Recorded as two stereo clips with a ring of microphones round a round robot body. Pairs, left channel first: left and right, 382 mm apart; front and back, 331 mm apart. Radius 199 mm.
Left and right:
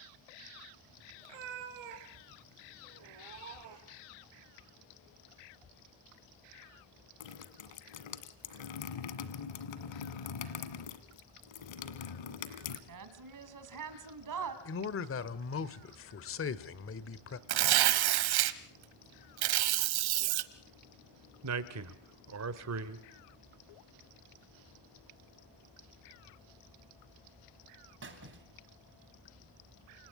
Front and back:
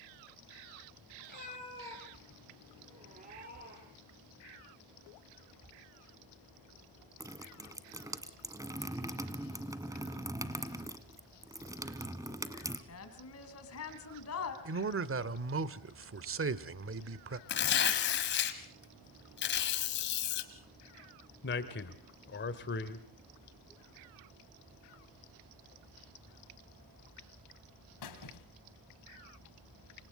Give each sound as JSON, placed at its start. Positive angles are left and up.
{"t": 1.2, "sound": "a cat meowing", "azimuth_deg": -65, "distance_m": 2.5}
{"t": 7.2, "sound": "dripping", "azimuth_deg": 100, "distance_m": 2.0}
{"t": 12.9, "sound": "a woman speaking", "azimuth_deg": -50, "distance_m": 3.0}
{"t": 14.7, "sound": "a man speaking", "azimuth_deg": 140, "distance_m": 1.3}
{"t": 17.5, "sound": "tearing paper", "azimuth_deg": -60, "distance_m": 1.3}
{"t": 21.4, "sound": "a man speaking", "azimuth_deg": -50, "distance_m": 1.3}
{"t": 28.0, "sound": "a squeak", "azimuth_deg": -30, "distance_m": 2.0}